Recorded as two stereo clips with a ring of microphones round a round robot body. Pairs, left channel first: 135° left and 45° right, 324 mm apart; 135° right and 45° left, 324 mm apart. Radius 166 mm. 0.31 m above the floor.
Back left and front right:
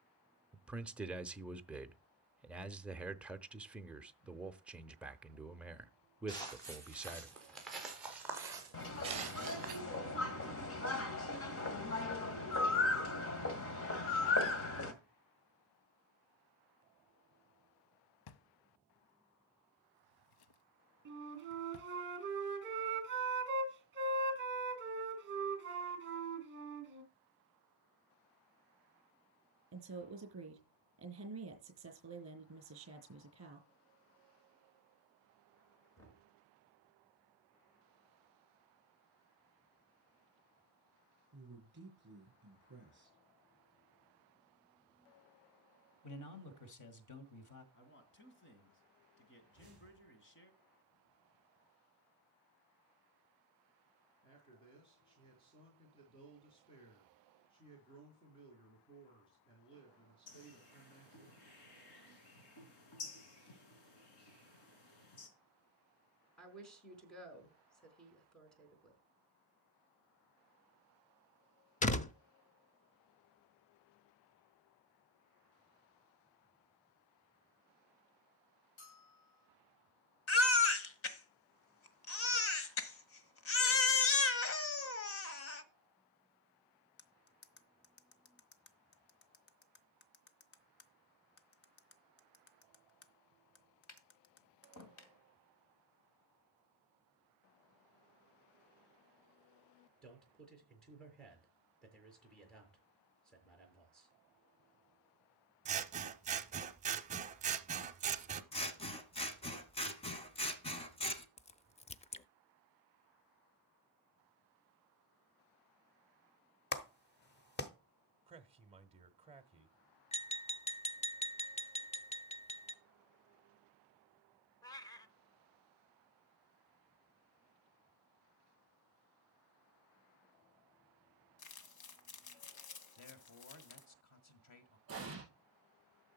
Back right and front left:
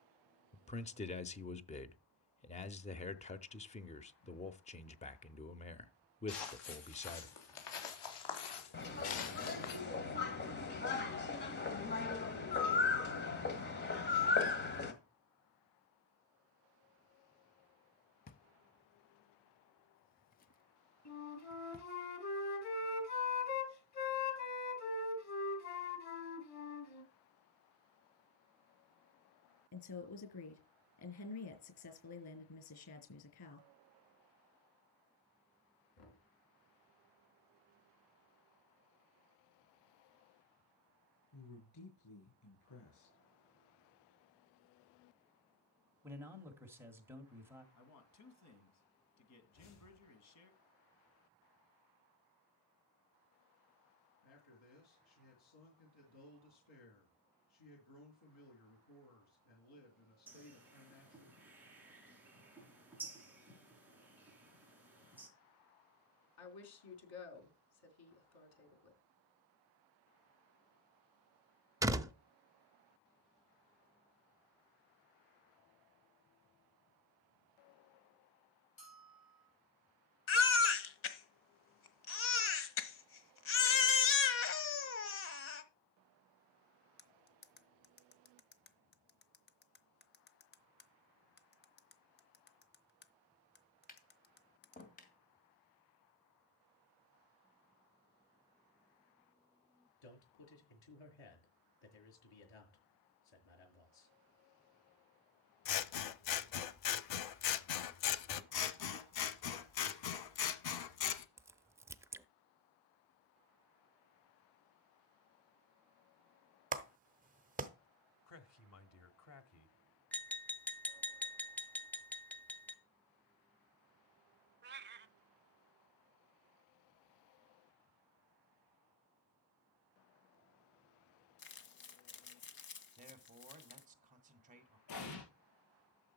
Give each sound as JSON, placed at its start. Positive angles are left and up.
{"t": 0.5, "sound": "a man speaking", "azimuth_deg": -125, "distance_m": 0.8}
{"t": 6.3, "sound": "footsteps", "azimuth_deg": -145, "distance_m": 6.0}
{"t": 8.7, "sound": "a bird", "azimuth_deg": 175, "distance_m": 1.9}
{"t": 18.3, "sound": "a drawer", "azimuth_deg": 160, "distance_m": 0.6}
{"t": 21.1, "sound": "a flute", "azimuth_deg": -100, "distance_m": 3.0}
{"t": 29.7, "sound": "a woman speaking", "azimuth_deg": -95, "distance_m": 4.0}
{"t": 36.0, "sound": "knocking", "azimuth_deg": -145, "distance_m": 4.0}
{"t": 41.3, "sound": "a woman speaking", "azimuth_deg": -100, "distance_m": 6.5}
{"t": 46.0, "sound": "a man speaking", "azimuth_deg": 125, "distance_m": 2.0}
{"t": 47.7, "sound": "a man speaking", "azimuth_deg": -170, "distance_m": 2.5}
{"t": 49.5, "sound": "a whoosh", "azimuth_deg": -135, "distance_m": 10.0}
{"t": 54.2, "sound": "a man speaking", "azimuth_deg": -150, "distance_m": 5.0}
{"t": 60.3, "sound": "a bird", "azimuth_deg": 130, "distance_m": 3.0}
{"t": 66.4, "sound": "a woman speaking", "azimuth_deg": -135, "distance_m": 4.0}
{"t": 71.8, "sound": "a door slam", "azimuth_deg": 110, "distance_m": 0.7}
{"t": 78.8, "sound": "a bell", "azimuth_deg": 155, "distance_m": 4.5}
{"t": 80.3, "sound": "a baby crying", "azimuth_deg": 180, "distance_m": 1.3}
{"t": 87.0, "sound": "cutlery clinking", "azimuth_deg": 170, "distance_m": 1.1}
{"t": 93.9, "sound": "tapping", "azimuth_deg": 165, "distance_m": 2.5}
{"t": 100.0, "sound": "a man speaking", "azimuth_deg": -135, "distance_m": 6.0}
{"t": 105.7, "sound": "scissors", "azimuth_deg": -115, "distance_m": 0.8}
{"t": 108.5, "sound": "scissors", "azimuth_deg": -150, "distance_m": 1.2}
{"t": 111.4, "sound": "a crack", "azimuth_deg": 110, "distance_m": 0.5}
{"t": 116.7, "sound": "a clap", "azimuth_deg": 95, "distance_m": 1.3}
{"t": 118.3, "sound": "a man speaking", "azimuth_deg": -115, "distance_m": 1.3}
{"t": 120.1, "sound": "tapping", "azimuth_deg": 150, "distance_m": 0.9}
{"t": 124.6, "sound": "a cat meowing", "azimuth_deg": 65, "distance_m": 0.7}
{"t": 131.4, "sound": "crumpling", "azimuth_deg": 170, "distance_m": 1.3}
{"t": 133.0, "sound": "a man speaking", "azimuth_deg": 110, "distance_m": 1.7}
{"t": 134.9, "sound": "an explosion", "azimuth_deg": -100, "distance_m": 8.0}